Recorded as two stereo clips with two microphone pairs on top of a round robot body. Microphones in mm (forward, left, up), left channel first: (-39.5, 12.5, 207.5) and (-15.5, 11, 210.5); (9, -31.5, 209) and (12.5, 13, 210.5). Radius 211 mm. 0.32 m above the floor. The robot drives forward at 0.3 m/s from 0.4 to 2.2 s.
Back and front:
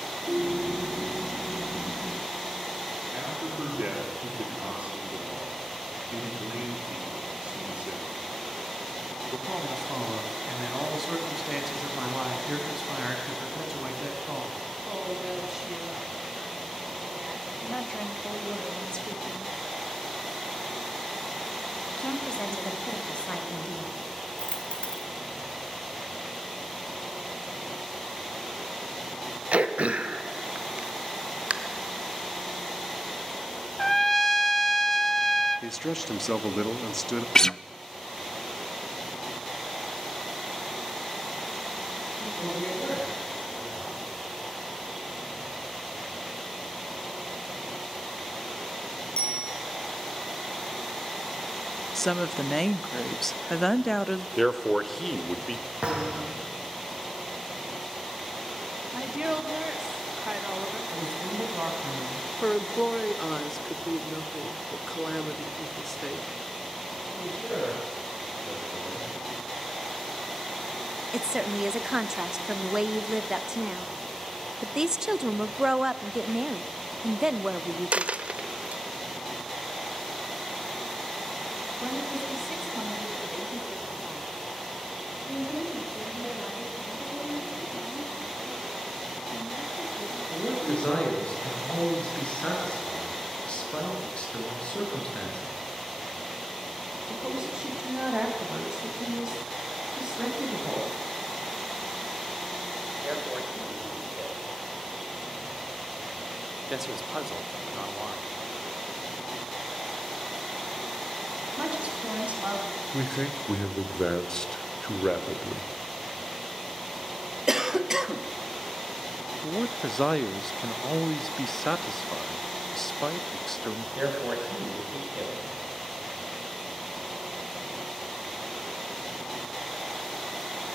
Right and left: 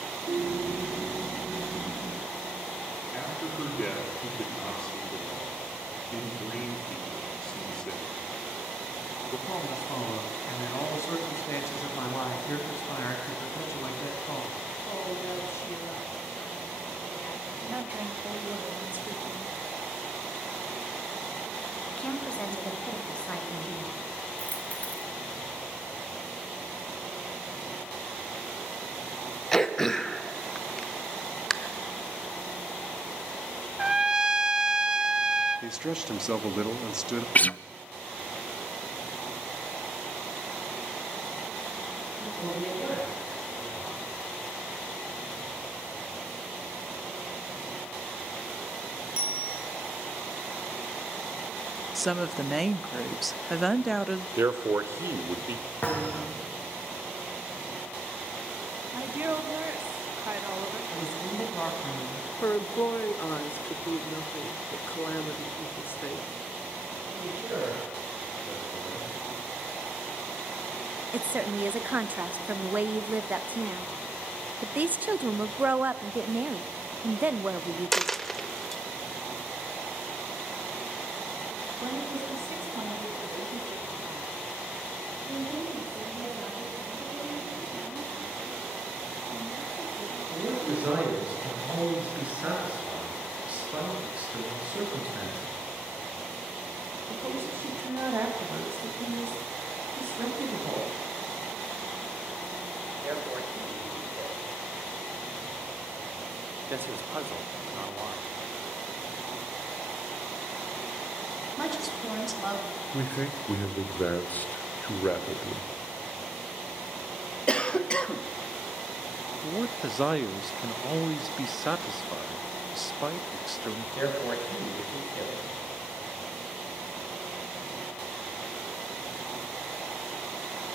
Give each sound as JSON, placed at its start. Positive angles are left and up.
{"t": 0.3, "sound": "a ringtone", "azimuth_deg": 65, "distance_m": 6.0}
{"t": 3.1, "sound": "a man speaking", "azimuth_deg": -20, "distance_m": 8.0}
{"t": 9.5, "sound": "a man speaking", "azimuth_deg": -90, "distance_m": 4.0}
{"t": 14.9, "sound": "a woman speaking", "azimuth_deg": -80, "distance_m": 5.0}
{"t": 17.6, "sound": "a woman speaking", "azimuth_deg": 135, "distance_m": 3.5}
{"t": 21.9, "sound": "a woman speaking", "azimuth_deg": -155, "distance_m": 3.0}
{"t": 24.4, "sound": "a dropped coin", "azimuth_deg": -150, "distance_m": 3.0}
{"t": 29.5, "sound": "throat clearing", "azimuth_deg": -15, "distance_m": 1.3}
{"t": 33.8, "sound": "a trumpet", "azimuth_deg": 145, "distance_m": 1.3}
{"t": 35.6, "sound": "a man speaking", "azimuth_deg": 150, "distance_m": 1.5}
{"t": 37.4, "sound": "a guitar", "azimuth_deg": -135, "distance_m": 0.6}
{"t": 42.2, "sound": "a man speaking", "azimuth_deg": -170, "distance_m": 8.5}
{"t": 49.2, "sound": "a bicycle bell", "azimuth_deg": 150, "distance_m": 9.0}
{"t": 52.0, "sound": "a woman speaking", "azimuth_deg": -175, "distance_m": 1.0}
{"t": 54.4, "sound": "a man speaking", "azimuth_deg": 100, "distance_m": 1.7}
{"t": 55.8, "sound": "a thud", "azimuth_deg": -40, "distance_m": 6.5}
{"t": 58.9, "sound": "a woman speaking", "azimuth_deg": 50, "distance_m": 2.5}
{"t": 60.9, "sound": "a woman speaking", "azimuth_deg": -20, "distance_m": 4.5}
{"t": 62.4, "sound": "a woman speaking", "azimuth_deg": -115, "distance_m": 1.7}
{"t": 67.1, "sound": "a man speaking", "azimuth_deg": 135, "distance_m": 9.5}
{"t": 71.1, "sound": "a woman speaking", "azimuth_deg": 55, "distance_m": 1.0}
{"t": 77.9, "sound": "a dropped coin", "azimuth_deg": -10, "distance_m": 1.0}
{"t": 81.8, "sound": "a woman speaking", "azimuth_deg": 85, "distance_m": 5.5}
{"t": 85.3, "sound": "a woman speaking", "azimuth_deg": -175, "distance_m": 8.0}
{"t": 90.3, "sound": "a man speaking", "azimuth_deg": 150, "distance_m": 8.0}
{"t": 97.1, "sound": "a woman speaking", "azimuth_deg": 60, "distance_m": 3.5}
{"t": 103.0, "sound": "a man speaking", "azimuth_deg": 45, "distance_m": 4.0}
{"t": 106.7, "sound": "a man speaking", "azimuth_deg": 75, "distance_m": 2.0}
{"t": 111.6, "sound": "a woman speaking", "azimuth_deg": -5, "distance_m": 5.0}
{"t": 112.9, "sound": "a man speaking", "azimuth_deg": -135, "distance_m": 1.9}
{"t": 117.5, "sound": "a cough", "azimuth_deg": -65, "distance_m": 1.5}
{"t": 119.4, "sound": "a man speaking", "azimuth_deg": 175, "distance_m": 0.9}
{"t": 124.0, "sound": "a man speaking", "azimuth_deg": -55, "distance_m": 4.5}